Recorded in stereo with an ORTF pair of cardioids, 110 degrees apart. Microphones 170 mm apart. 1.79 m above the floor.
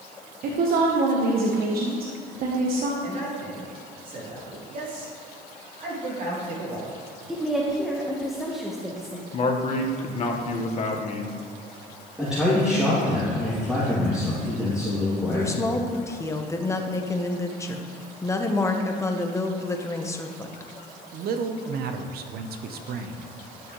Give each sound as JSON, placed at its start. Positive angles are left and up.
{"t": 0.4, "sound": "a woman speaking", "azimuth_deg": -60, "distance_m": 1.2}
{"t": 3.0, "sound": "a man speaking", "azimuth_deg": -55, "distance_m": 3.0}
{"t": 7.3, "sound": "a woman speaking", "azimuth_deg": 0, "distance_m": 1.3}
{"t": 9.3, "sound": "a man speaking", "azimuth_deg": 45, "distance_m": 1.4}
{"t": 12.2, "sound": "a man speaking", "azimuth_deg": -5, "distance_m": 2.5}
{"t": 15.3, "sound": "a woman speaking", "azimuth_deg": 15, "distance_m": 1.0}
{"t": 21.1, "sound": "a man speaking", "azimuth_deg": -65, "distance_m": 0.9}